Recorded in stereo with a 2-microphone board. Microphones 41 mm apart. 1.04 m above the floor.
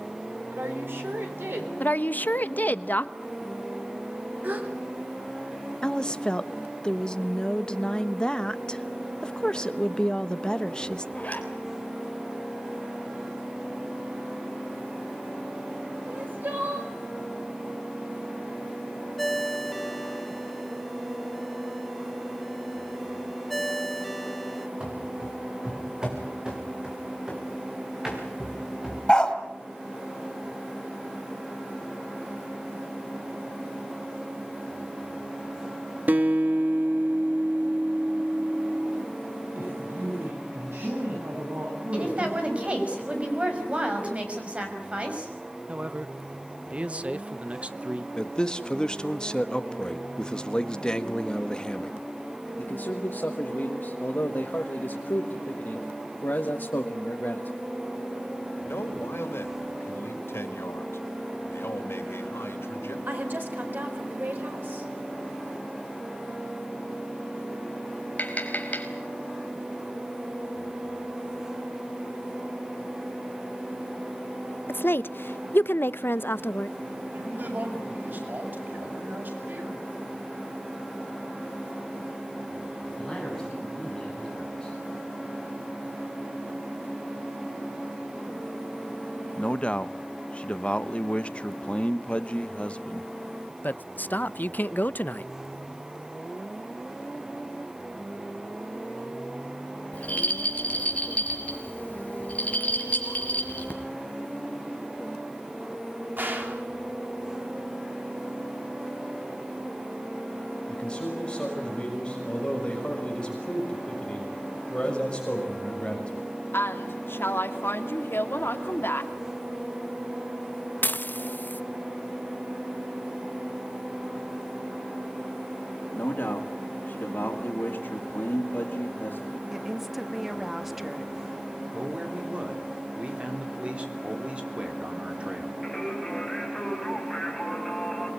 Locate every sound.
0.5 s a woman speaking: 65° right (ahead or behind), 4 m
1.8 s a woman speaking: 45° left (ahead or behind), 1.0 m
4.4 s a gasp: 50° right (ahead or behind), 2.5 m
5.8 s a woman speaking: 20° left (ahead or behind), 1.0 m
11.2 s a zipper: 35° left (ahead or behind), 3 m
16.1 s crying: 50° right (ahead or behind), 4 m
19.2 s a ringtone: centre (ahead or behind), 1.2 m
24.8 s running footsteps: 25° right (ahead or behind), 5 m; by 29.0 s 10° right (ahead or behind), 7.5 m
29.1 s a dog barking: 20° left (ahead or behind), 2.5 m
36.1 s a guitar: 45° right (ahead or behind), 2.0 m
39.5 s a man speaking: 85° right, 9 m
41.9 s a woman speaking: 30° right (ahead or behind), 6 m
45.7 s a man speaking: 30° right (ahead or behind), 0.9 m
48.2 s a man speaking: 20° left (ahead or behind), 1.5 m
52.6 s a man speaking: 60° left (ahead or behind), 1.7 m
58.6 s a man speaking: 90° left, 4 m
63.1 s a woman speaking: 55° right (ahead or behind), 5 m
68.2 s tapping: 40° left (ahead or behind), 4 m
74.7 s a woman speaking: 65° left (ahead or behind), 0.8 m
77.1 s a man speaking: 55° right (ahead or behind), 8.5 m
83.0 s a man speaking: centre (ahead or behind), 9.5 m
89.4 s a man speaking: 30° left (ahead or behind), 0.6 m
93.6 s a man speaking: 50° left (ahead or behind), 0.6 m
99.9 s a rattle: 35° left (ahead or behind), 4.5 m
106.2 s a gunshot: 55° right (ahead or behind), 3.5 m
110.7 s a man speaking: 25° left (ahead or behind), 6 m
116.5 s a woman speaking: 70° left (ahead or behind), 2.5 m
120.8 s dishes clattering: 50° left (ahead or behind), 0.7 m
125.9 s a man speaking: 65° left (ahead or behind), 2.5 m
129.5 s a woman speaking: 5° right (ahead or behind), 1.4 m
131.7 s a man speaking: 30° right (ahead or behind), 3.5 m
135.6 s singing: 5° left (ahead or behind), 4.5 m